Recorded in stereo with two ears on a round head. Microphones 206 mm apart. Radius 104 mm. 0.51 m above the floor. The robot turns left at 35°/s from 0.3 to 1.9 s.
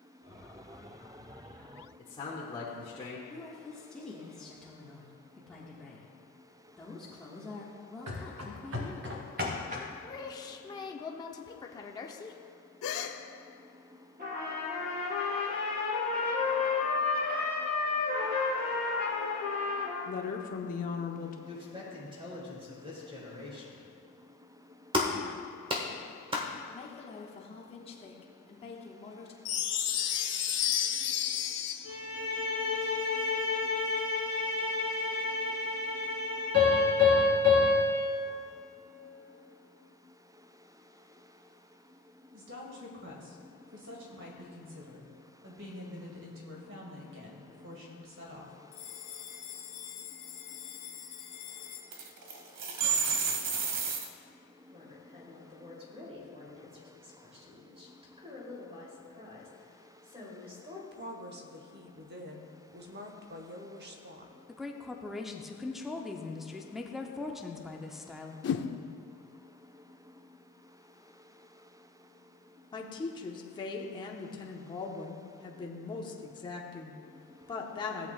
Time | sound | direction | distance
2.0 | a man speaking | 25° left (ahead or behind) | 1.5 m
3.3 | a woman speaking | 5° left (ahead or behind) | 1.2 m
8.1 | running footsteps | 75° right (ahead or behind) | 2.5 m
10.0 | a woman speaking | 15° left (ahead or behind) | 0.7 m
12.8 | a gasp | 65° left (ahead or behind) | 0.9 m
14.2 | a trumpet | 40° right (ahead or behind) | 3 m
20.1 | a woman speaking | 35° left (ahead or behind) | 0.9 m
21.5 | a man speaking | 25° right (ahead or behind) | 3.5 m
24.9 | a clap | 20° right (ahead or behind) | 1.0 m
26.7 | a woman speaking | 25° left (ahead or behind) | 1.2 m
29.4 | a chime | 75° left (ahead or behind) | 1.5 m
31.8 | a violin | 80° right | 2.5 m
36.5 | a piano | 50° right (ahead or behind) | 4 m
42.3 | a woman speaking | 55° right (ahead or behind) | 2 m
48.7 | a bell | 85° left | 1.8 m
51.9 | a dropped coin | 80° right | 0.9 m
54.7 | a woman speaking | 25° right (ahead or behind) | 2.5 m
60.9 | a woman speaking | 45° right (ahead or behind) | 1.0 m
64.5 | a woman speaking | centre (ahead or behind) | 0.7 m
68.4 | a whoosh | 50° left (ahead or behind) | 0.5 m
72.7 | a woman speaking | 20° left (ahead or behind) | 1.0 m